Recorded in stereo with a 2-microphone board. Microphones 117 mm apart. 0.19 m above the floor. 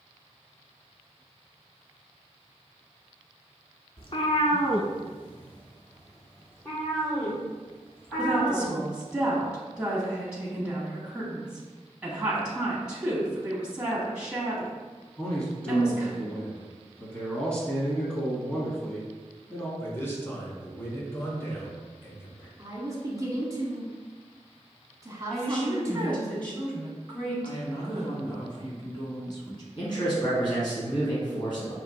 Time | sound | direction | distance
4.0 | a cat meowing | 40° left (ahead or behind) | 0.6 m
8.2 | a woman speaking | 10° right (ahead or behind) | 1.6 m
15.2 | a man speaking | 10° left (ahead or behind) | 1.6 m
19.8 | a man speaking | 20° left (ahead or behind) | 1.4 m
22.6 | a woman speaking | 30° right (ahead or behind) | 1.2 m
25.3 | a woman speaking | 10° left (ahead or behind) | 1.3 m
27.4 | a woman speaking | 35° left (ahead or behind) | 2.0 m
29.8 | a man speaking | 40° left (ahead or behind) | 1.5 m